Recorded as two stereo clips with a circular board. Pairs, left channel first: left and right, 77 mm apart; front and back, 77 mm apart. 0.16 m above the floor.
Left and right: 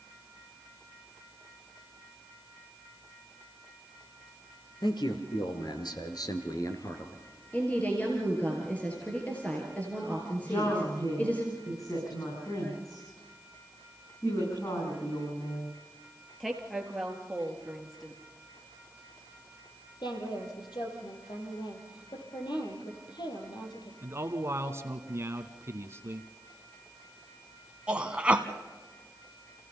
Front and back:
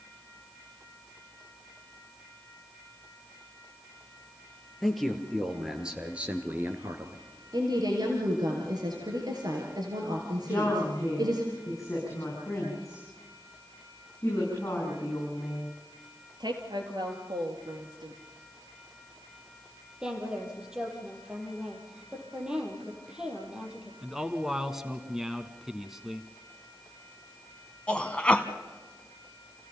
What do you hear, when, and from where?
4.8 s a man speaking: 90° left, 3.5 m; by 7.2 s 135° left, 2 m
7.5 s a woman speaking: 160° left, 3.5 m
10.4 s a woman speaking: 50° left, 8 m
16.4 s a woman speaking: straight behind, 3 m
20.0 s a woman speaking: 100° left, 5 m
24.0 s a man speaking: 100° right, 1.3 m
27.9 s a man speaking: 45° right, 1.1 m